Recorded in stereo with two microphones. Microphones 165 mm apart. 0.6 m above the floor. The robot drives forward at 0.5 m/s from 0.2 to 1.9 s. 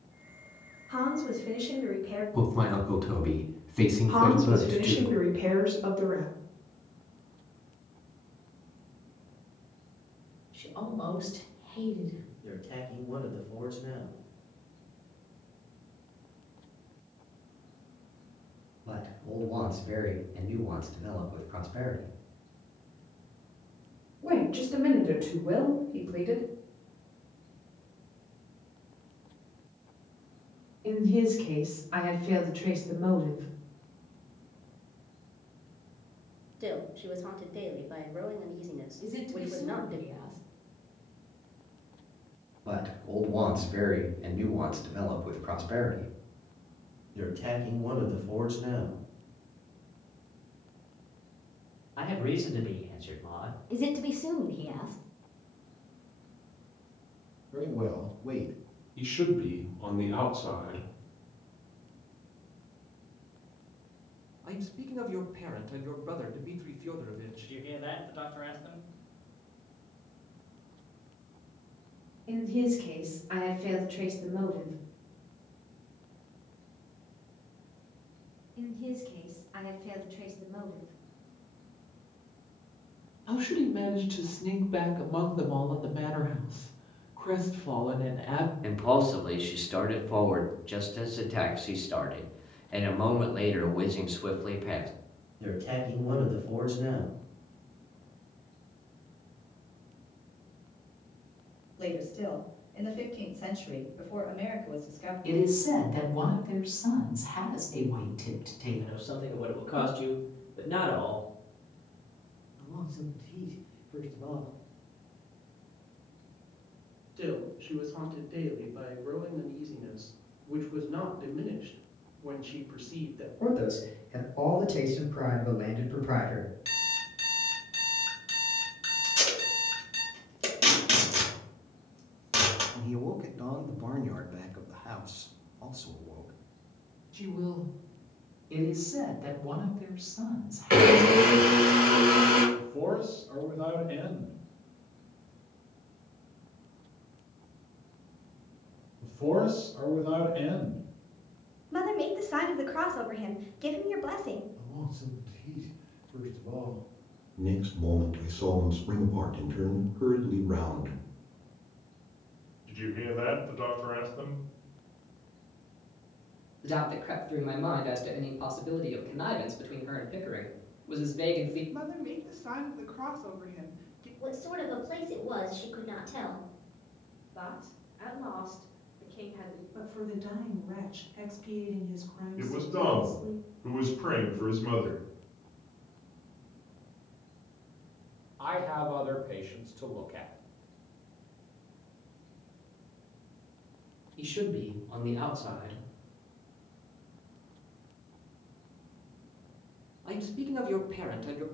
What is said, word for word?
Hans was finishing the repair. Of my Uncle Toby, facing quite Hans was finishing the repairs of the room. She almost hated him. They're attacking one of the forts now. But old wants vary and new wants develop with prosperity. Wait just a minute or two, Will, he pleaded. In his case, I had failed to trace the motive. Still, she was haunted daily by a growing uneasiness, Is it which was not to be asked. But old wants vary and new wants develop with prosperity. They're attacking one of the forts now. I have reason to be, answered Maud. Is it to be soon, he asked. Very well, wait. He should be on the outside. I am speaking of your parent and your brother, Dmitri Fyodorovich. Did you hear that? The doctor asked them. In his case, I had failed to trace the motive. In his case, I had failed to trace the motive. How should he manage to sneak back among them all at the manor house? Crestfallen and ab- Impulsively, she started forward just as the taxi started, and a moment later whizzing swiftly past. They're attacking one of the forts now. Later still, in the fifteenth century, before America was discovered, it is said that one of their sons has a white-tipped tail. I know something of what it will cost you, but not all. I want something to eat, first of all. Still, she was haunted daily by a growing uneasiness, which was not diminished when she perceived that Porthos had all the taste and pride of a landed proprietor. When he awoke at dawn, the barnyard back of the house also awoke. She will. It is said that one of their sons has... The forests are without end. The forests are without end. Mother, make the sign of the cross over him. Give him your blessing. I want something to eat, first of all. Next moment, I saw them spring apart and turn hurriedly round. Did you hear that? The doctor asked them. The doubt that crept through my mind as to any possibility of connivance between her and Pickering was as vague and fleeting. Mother, make the sign of the cross over him. What sort of a place it was, she could not tell. But, at last, the king had... But for the dying wretch, expiating his crimes... It was Donald, who was praying for his mother. I have other patients to look at. He should be on the outside. I am speaking of your parent and your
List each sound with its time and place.
0.9 s a woman speaking: 25° right (ahead or behind), 1.0 m
2.3 s a man speaking: 5° right (ahead or behind), 0.8 m
4.1 s a woman speaking: 55° right (ahead or behind), 1.2 m
10.5 s a woman speaking: 35° left (ahead or behind), 1.4 m
12.4 s a man speaking: 30° left (ahead or behind), 1.3 m
18.9 s a man speaking: 45° right (ahead or behind), 1.7 m
24.2 s a woman speaking: 25° right (ahead or behind), 1.2 m
30.8 s a woman speaking: 50° right (ahead or behind), 1.6 m
36.6 s a woman speaking: 20° right (ahead or behind), 0.6 m
39.0 s a woman speaking: 20° right (ahead or behind), 1.1 m
42.6 s a man speaking: 30° right (ahead or behind), 1.0 m
47.1 s a man speaking: 45° right (ahead or behind), 1.3 m
52.0 s a man speaking: 45° left (ahead or behind), 1.6 m
53.7 s a woman speaking: 10° left (ahead or behind), 0.6 m
57.5 s a man speaking: centre (ahead or behind), 1.0 m
59.0 s a man speaking: 35° left (ahead or behind), 1.0 m
64.4 s a man speaking: 20° right (ahead or behind), 0.5 m
67.4 s a man speaking: 30° left (ahead or behind), 0.8 m
72.3 s a woman speaking: 45° right (ahead or behind), 1.2 m
78.6 s a woman speaking: 25° right (ahead or behind), 1.1 m
83.3 s a woman speaking: 35° left (ahead or behind), 0.6 m
88.6 s a man speaking: centre (ahead or behind), 0.8 m
95.4 s a man speaking: 40° right (ahead or behind), 1.0 m
101.8 s a woman speaking: 45° left (ahead or behind), 2.0 m
105.2 s a woman speaking: 60° left (ahead or behind), 1.7 m
108.8 s a man speaking: 50° left (ahead or behind), 1.0 m
112.6 s a man speaking: 25° left (ahead or behind), 0.9 m
117.2 s a woman speaking: 30° right (ahead or behind), 1.3 m
123.4 s a man speaking: 55° left (ahead or behind), 1.8 m
126.7 s an alarm clock: 40° left (ahead or behind), 0.9 m
129.0 s tape being pulled: 40° right (ahead or behind), 1.0 m
132.7 s a man speaking: 15° right (ahead or behind), 0.6 m
137.1 s a woman speaking: 25° right (ahead or behind), 0.8 m
138.5 s a woman speaking: 20° right (ahead or behind), 1.2 m
140.7 s a blender: 65° right (ahead or behind), 0.8 m
142.6 s a man speaking: 15° right (ahead or behind), 0.8 m
149.0 s a man speaking: 40° right (ahead or behind), 1.8 m
151.7 s a woman speaking: centre (ahead or behind), 0.6 m
154.6 s a man speaking: 65° right (ahead or behind), 1.8 m
157.4 s a man speaking: 40° right (ahead or behind), 0.7 m
162.7 s a man speaking: 25° left (ahead or behind), 1.3 m
166.6 s a man speaking: 40° left (ahead or behind), 1.5 m
171.7 s a woman speaking: 25° right (ahead or behind), 0.7 m
174.2 s a woman speaking: 50° left (ahead or behind), 1.6 m
177.3 s a man speaking: 25° left (ahead or behind), 0.9 m
179.7 s a woman speaking: 40° right (ahead or behind), 1.5 m
182.4 s a man speaking: 15° left (ahead or behind), 1.0 m
188.4 s a man speaking: 20° right (ahead or behind), 0.6 m
194.2 s a man speaking: 45° right (ahead or behind), 1.1 m
200.1 s a man speaking: 35° right (ahead or behind), 0.7 m